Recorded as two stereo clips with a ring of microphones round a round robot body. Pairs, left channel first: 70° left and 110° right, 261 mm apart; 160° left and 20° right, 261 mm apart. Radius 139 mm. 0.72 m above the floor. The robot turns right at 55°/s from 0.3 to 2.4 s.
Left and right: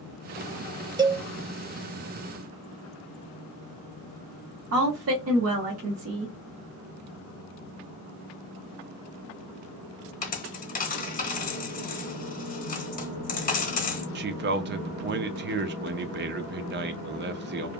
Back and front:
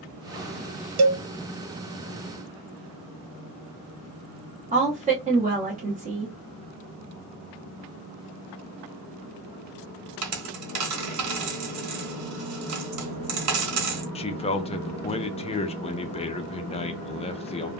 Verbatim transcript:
All fit and well, I can see. She felt at the point of tears when he bade her good night and left the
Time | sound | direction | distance
1.0 | a cowbell | 40° right | 0.5 m
4.7 | a woman speaking | 85° right | 1.0 m
10.2 | a dropped coin | 5° left | 0.9 m
14.2 | a man speaking | 145° right | 0.5 m